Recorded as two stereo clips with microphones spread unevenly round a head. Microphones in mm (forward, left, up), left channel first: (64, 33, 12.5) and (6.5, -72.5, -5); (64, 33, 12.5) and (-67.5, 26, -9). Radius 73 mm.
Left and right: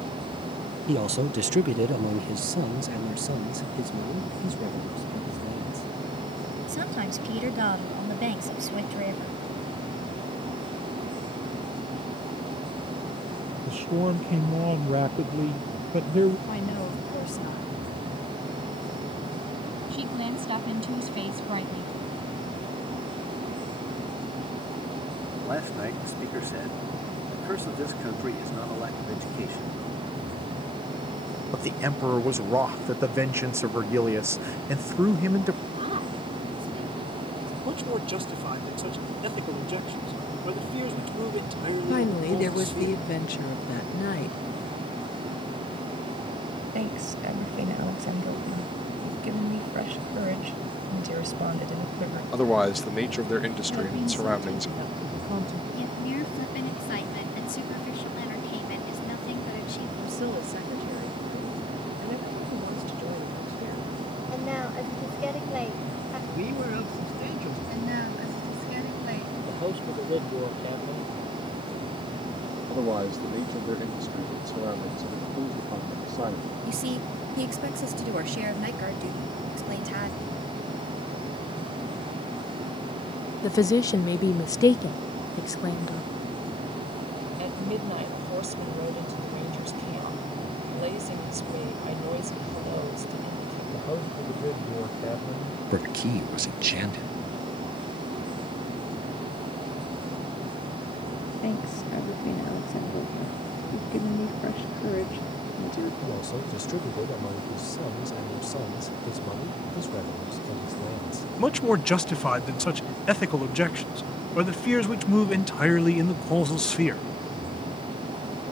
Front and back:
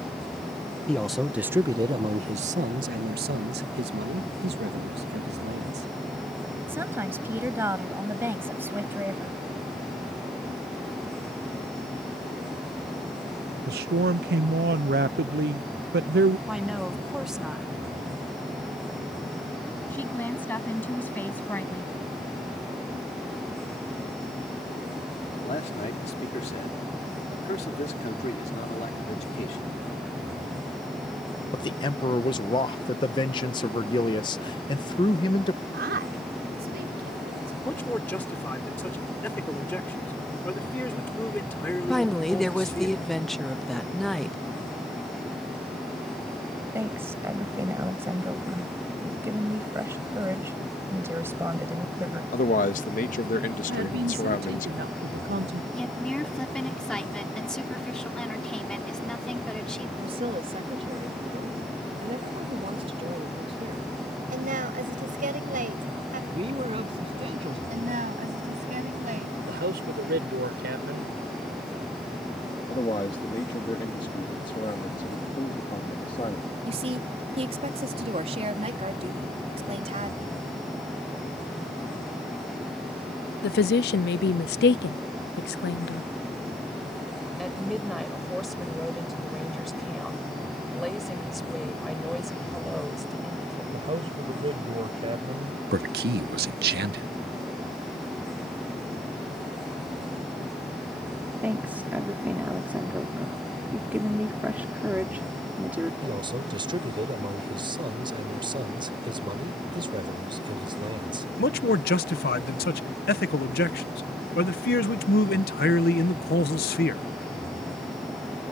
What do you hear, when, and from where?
0.9 s a man speaking: 75° right; by 5.9 s 170° right
6.7 s a woman speaking: 100° right
13.7 s a man speaking: 170° right
16.5 s a woman speaking: 95° left
19.9 s a woman speaking: 75° right
25.4 s a man speaking: 45° right
31.5 s a man speaking: 45° right
35.7 s a woman speaking: straight behind
37.6 s a man speaking: 75° right
41.9 s a woman speaking: 90° left
46.7 s a woman speaking: 100° right
52.3 s a man speaking: 25° right
53.7 s a woman speaking: 175° right
55.7 s a woman speaking: 85° left
60.0 s a woman speaking: 120° right
64.3 s a woman speaking: 155° left
66.3 s a man speaking: 120° right
67.7 s a woman speaking: 130° right
69.5 s a man speaking: straight behind
72.7 s a man speaking: 60° right
76.7 s a woman speaking: 120° right
83.4 s a woman speaking: straight ahead
87.4 s a woman speaking: 85° right
93.7 s a man speaking: 130° left
95.7 s a man speaking: 150° right
101.4 s a woman speaking: 100° left
106.0 s a man speaking: 125° left
111.4 s a man speaking: 20° right